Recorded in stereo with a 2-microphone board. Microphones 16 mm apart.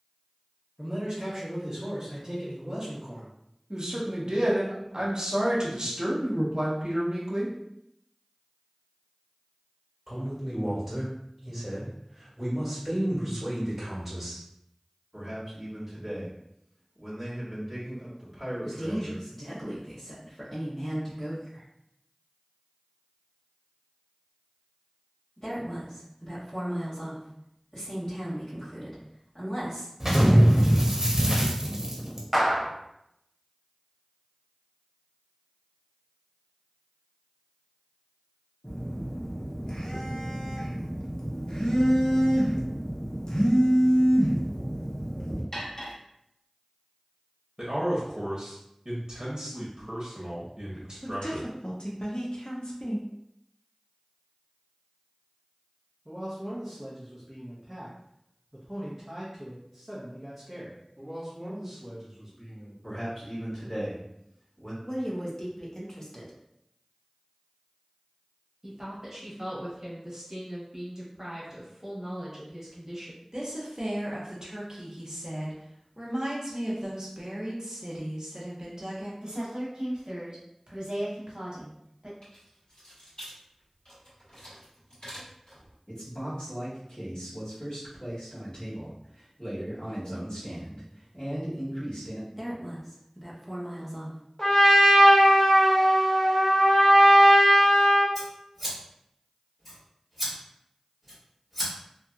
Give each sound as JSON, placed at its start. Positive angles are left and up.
{"t": 0.8, "sound": "a man speaking", "side_deg": -25, "distance_m": 0.9}
{"t": 3.7, "sound": "a man speaking", "side_deg": -50, "distance_m": 0.7}
{"t": 10.1, "sound": "a man speaking", "side_deg": -5, "distance_m": 1.6}
{"t": 15.1, "sound": "a man speaking", "side_deg": 5, "distance_m": 1.5}
{"t": 18.6, "sound": "a woman speaking", "side_deg": 10, "distance_m": 0.7}
{"t": 25.4, "sound": "a woman speaking", "side_deg": 45, "distance_m": 1.7}
{"t": 30.0, "sound": "an explosion", "side_deg": -25, "distance_m": 0.6}
{"t": 32.3, "sound": "a clap", "side_deg": 0, "distance_m": 0.7}
{"t": 38.6, "sound": "a phone buzzing", "side_deg": 55, "distance_m": 0.7}
{"t": 45.5, "sound": "cutlery clinking", "side_deg": 35, "distance_m": 1.1}
{"t": 47.6, "sound": "a man speaking", "side_deg": -45, "distance_m": 0.7}
{"t": 51.0, "sound": "a woman speaking", "side_deg": 60, "distance_m": 0.5}
{"t": 56.0, "sound": "a man speaking", "side_deg": -15, "distance_m": 0.7}
{"t": 61.0, "sound": "a man speaking", "side_deg": -20, "distance_m": 0.9}
{"t": 62.8, "sound": "a man speaking", "side_deg": 30, "distance_m": 1.2}
{"t": 64.8, "sound": "a woman speaking", "side_deg": 25, "distance_m": 0.7}
{"t": 68.6, "sound": "a woman speaking", "side_deg": -30, "distance_m": 1.2}
{"t": 73.3, "sound": "a woman speaking", "side_deg": -45, "distance_m": 0.9}
{"t": 79.2, "sound": "a woman speaking", "side_deg": -60, "distance_m": 1.0}
{"t": 82.2, "sound": "keys jangling", "side_deg": 70, "distance_m": 1.8}
{"t": 85.9, "sound": "a man speaking", "side_deg": 65, "distance_m": 1.5}
{"t": 92.3, "sound": "a woman speaking", "side_deg": 0, "distance_m": 0.8}
{"t": 94.4, "sound": "a trumpet", "side_deg": 25, "distance_m": 0.7}
{"t": 98.2, "sound": "scissors", "side_deg": 5, "distance_m": 1.5}